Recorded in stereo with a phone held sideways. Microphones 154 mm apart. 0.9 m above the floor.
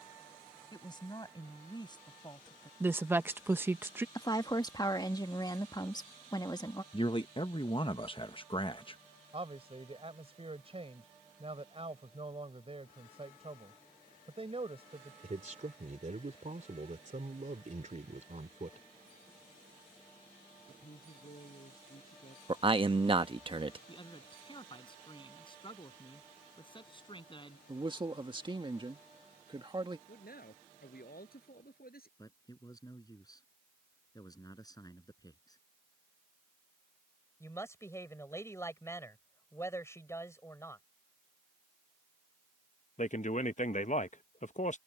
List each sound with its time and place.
0.7 s a woman speaking: 30° left (ahead or behind)
2.8 s a woman speaking: 15° right (ahead or behind)
4.2 s a woman speaking: 25° left (ahead or behind)
6.9 s a man speaking: 35° left (ahead or behind)
9.3 s a man speaking: 40° right (ahead or behind)
15.2 s a man speaking: 55° right (ahead or behind)
20.7 s a woman speaking: 70° left (ahead or behind)
22.5 s a man speaking: 35° right (ahead or behind)
23.9 s a man speaking: 35° left (ahead or behind)
27.7 s a man speaking: 30° right (ahead or behind)
30.1 s a man speaking: 75° left (ahead or behind)
32.2 s a man speaking: 25° left (ahead or behind)
37.4 s a woman speaking: 20° left (ahead or behind)
43.0 s a man speaking: 55° left (ahead or behind)